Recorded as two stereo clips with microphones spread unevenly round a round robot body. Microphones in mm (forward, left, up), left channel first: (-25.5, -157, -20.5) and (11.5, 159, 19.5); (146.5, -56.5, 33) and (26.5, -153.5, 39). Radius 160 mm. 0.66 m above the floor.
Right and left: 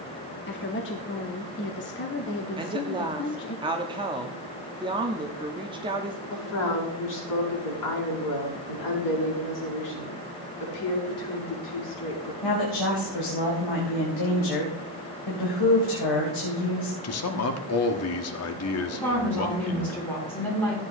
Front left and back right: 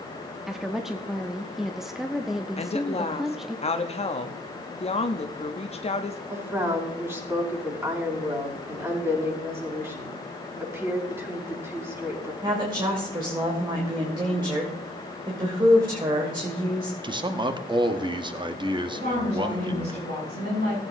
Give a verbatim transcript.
After much inquiring, he had discovered they had been and at last, out of hell, the onlooker reached out his... A frown which spoke of an iron will and unbending resolution appeared between the two straight brows. Now that Jasper's love might be endangered, it behooved her to use... To sum up all these ideas in one piece,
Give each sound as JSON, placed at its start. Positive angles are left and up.
{"t": 0.5, "sound": "a woman speaking", "azimuth_deg": -50, "distance_m": 1.0}
{"t": 2.6, "sound": "a woman speaking", "azimuth_deg": 5, "distance_m": 0.9}
{"t": 6.3, "sound": "a woman speaking", "azimuth_deg": -70, "distance_m": 5.0}
{"t": 12.4, "sound": "a woman speaking", "azimuth_deg": -80, "distance_m": 3.0}
{"t": 17.0, "sound": "a man speaking", "azimuth_deg": -85, "distance_m": 1.2}
{"t": 18.9, "sound": "a woman speaking", "azimuth_deg": 180, "distance_m": 5.5}